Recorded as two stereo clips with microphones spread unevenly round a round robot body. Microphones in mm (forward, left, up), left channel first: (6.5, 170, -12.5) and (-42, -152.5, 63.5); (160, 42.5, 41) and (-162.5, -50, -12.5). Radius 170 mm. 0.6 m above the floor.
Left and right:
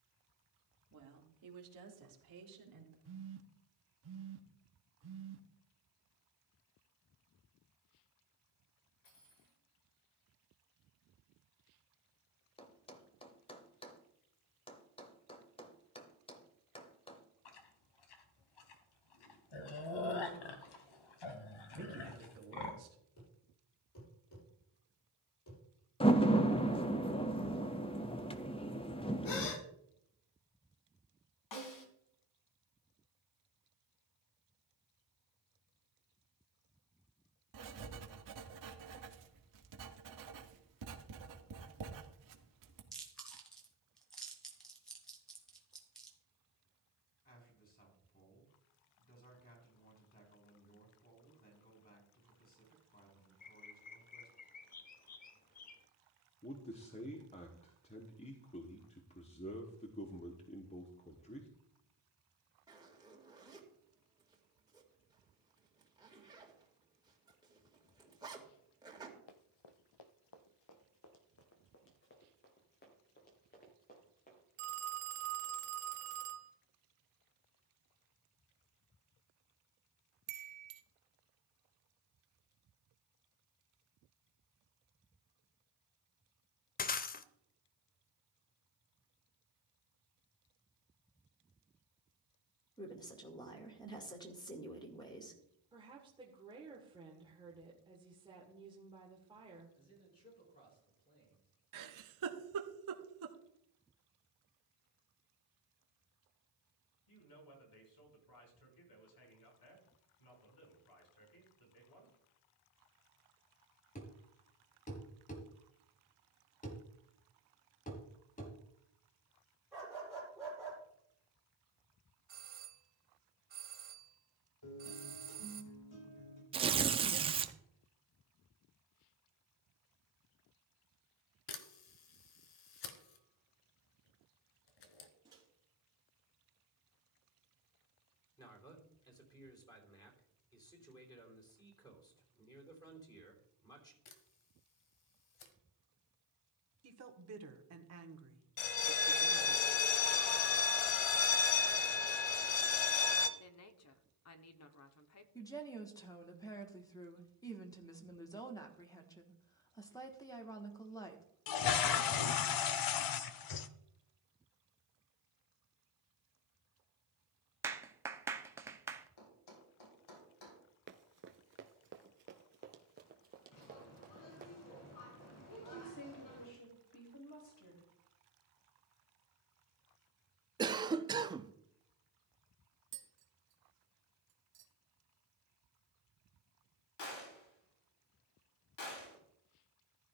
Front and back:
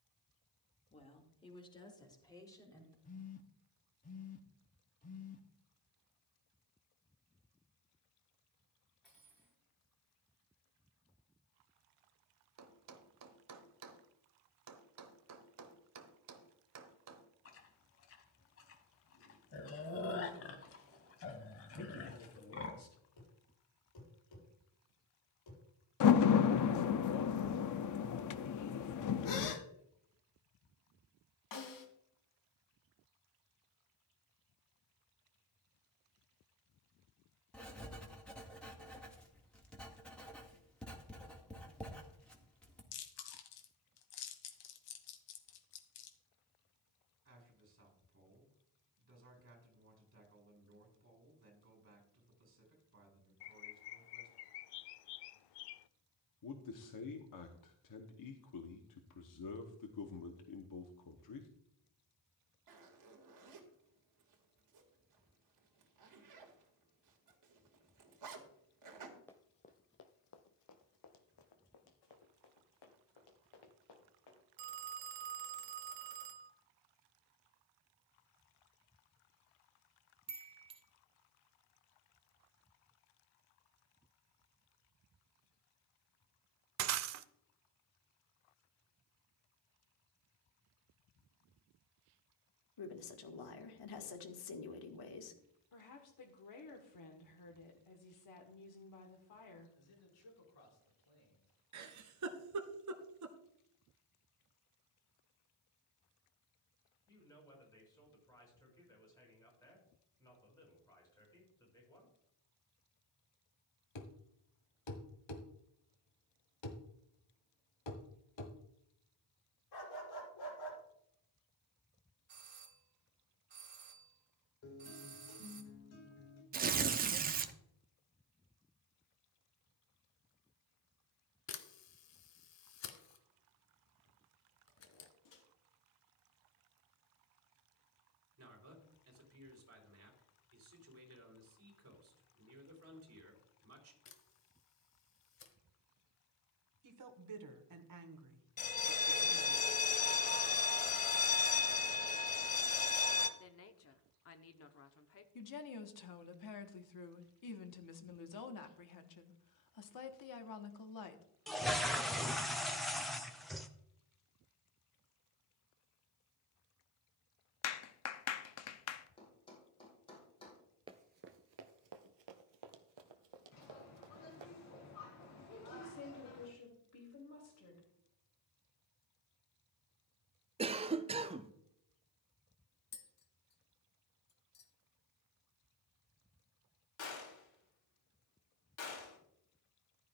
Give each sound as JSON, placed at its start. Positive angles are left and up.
{"t": 0.9, "sound": "a woman speaking", "azimuth_deg": -60, "distance_m": 1.9}
{"t": 3.0, "sound": "a phone buzzing", "azimuth_deg": -50, "distance_m": 0.9}
{"t": 9.0, "sound": "cutlery clinking", "azimuth_deg": 105, "distance_m": 6.5}
{"t": 12.6, "sound": "a thud", "azimuth_deg": 155, "distance_m": 1.1}
{"t": 17.4, "sound": "chewing", "azimuth_deg": 65, "distance_m": 1.5}
{"t": 21.7, "sound": "a man speaking", "azimuth_deg": -35, "distance_m": 2.5}
{"t": 23.2, "sound": "a thud", "azimuth_deg": 35, "distance_m": 7.0}
{"t": 26.0, "sound": "a door slam", "azimuth_deg": 30, "distance_m": 0.7}
{"t": 29.2, "sound": "a gasp", "azimuth_deg": 45, "distance_m": 1.4}
{"t": 31.5, "sound": "a snare drum", "azimuth_deg": 50, "distance_m": 3.0}
{"t": 37.5, "sound": "writing", "azimuth_deg": -80, "distance_m": 1.8}
{"t": 42.9, "sound": "chewing", "azimuth_deg": -5, "distance_m": 1.8}
{"t": 47.2, "sound": "a man speaking", "azimuth_deg": 145, "distance_m": 5.0}
{"t": 53.4, "sound": "a bird", "azimuth_deg": 10, "distance_m": 0.5}
{"t": 56.4, "sound": "a man speaking", "azimuth_deg": 30, "distance_m": 1.2}
{"t": 62.7, "sound": "a zipper", "azimuth_deg": 180, "distance_m": 2.5}
{"t": 69.3, "sound": "running footsteps", "azimuth_deg": 95, "distance_m": 1.0}
{"t": 74.6, "sound": "a phone ringing", "azimuth_deg": -150, "distance_m": 1.1}
{"t": 80.3, "sound": "a chime", "azimuth_deg": -90, "distance_m": 1.2}
{"t": 86.8, "sound": "breaking glass", "azimuth_deg": 150, "distance_m": 0.6}
{"t": 92.8, "sound": "a woman speaking", "azimuth_deg": 15, "distance_m": 2.0}
{"t": 95.7, "sound": "a woman speaking", "azimuth_deg": -15, "distance_m": 1.6}
{"t": 99.8, "sound": "a man speaking", "azimuth_deg": 15, "distance_m": 6.0}
{"t": 101.7, "sound": "a giggle", "azimuth_deg": -120, "distance_m": 1.4}
{"t": 107.1, "sound": "a man speaking", "azimuth_deg": 95, "distance_m": 6.5}
{"t": 114.0, "sound": "a thud", "azimuth_deg": 15, "distance_m": 2.0}
{"t": 119.7, "sound": "a dog barking", "azimuth_deg": -10, "distance_m": 6.0}
{"t": 122.3, "sound": "a doorbell", "azimuth_deg": -160, "distance_m": 2.0}
{"t": 124.6, "sound": "a guitar", "azimuth_deg": 65, "distance_m": 4.5}
{"t": 126.5, "sound": "tearing paper", "azimuth_deg": 180, "distance_m": 0.8}
{"t": 131.5, "sound": "a camera shutter", "azimuth_deg": 55, "distance_m": 1.4}
{"t": 135.2, "sound": "a microwave", "azimuth_deg": -15, "distance_m": 3.5}
{"t": 138.4, "sound": "a man speaking", "azimuth_deg": 155, "distance_m": 3.5}
{"t": 144.1, "sound": "a camera shutter", "azimuth_deg": 70, "distance_m": 1.6}
{"t": 146.8, "sound": "a woman speaking", "azimuth_deg": -145, "distance_m": 1.6}
{"t": 148.6, "sound": "a bell", "azimuth_deg": 80, "distance_m": 0.9}
{"t": 153.4, "sound": "a woman speaking", "azimuth_deg": 65, "distance_m": 1.1}
{"t": 155.3, "sound": "a woman speaking", "azimuth_deg": 20, "distance_m": 1.4}
{"t": 161.5, "sound": "a toilet flushing", "azimuth_deg": 105, "distance_m": 0.7}
{"t": 167.6, "sound": "a clap", "azimuth_deg": 0, "distance_m": 0.8}
{"t": 169.2, "sound": "a thud", "azimuth_deg": 90, "distance_m": 4.5}
{"t": 170.9, "sound": "running footsteps", "azimuth_deg": -85, "distance_m": 0.7}
{"t": 173.5, "sound": "a bird", "azimuth_deg": 50, "distance_m": 3.0}
{"t": 175.5, "sound": "a woman speaking", "azimuth_deg": 60, "distance_m": 3.0}
{"t": 180.6, "sound": "a cough", "azimuth_deg": 170, "distance_m": 0.6}
{"t": 182.9, "sound": "tapping", "azimuth_deg": -45, "distance_m": 1.5}
{"t": 187.0, "sound": "a gunshot", "azimuth_deg": 55, "distance_m": 3.5}